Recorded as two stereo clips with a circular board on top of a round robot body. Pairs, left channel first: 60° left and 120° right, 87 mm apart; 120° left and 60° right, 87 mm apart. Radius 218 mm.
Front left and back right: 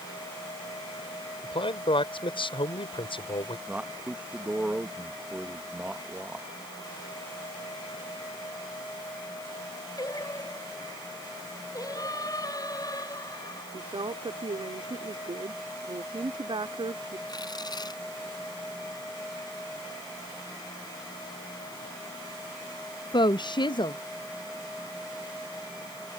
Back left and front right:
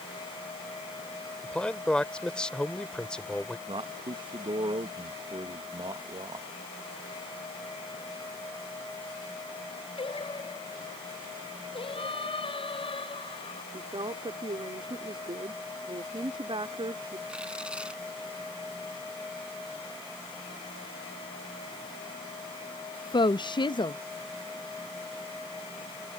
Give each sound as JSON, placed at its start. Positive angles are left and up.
{"t": 1.4, "sound": "a man speaking", "azimuth_deg": 40}
{"t": 3.7, "sound": "a man speaking", "azimuth_deg": -45}
{"t": 10.0, "sound": "singing", "azimuth_deg": 110}
{"t": 13.7, "sound": "a woman speaking", "azimuth_deg": -85}
{"t": 17.3, "sound": "tearing paper", "azimuth_deg": 20}
{"t": 23.1, "sound": "a woman speaking", "azimuth_deg": 90}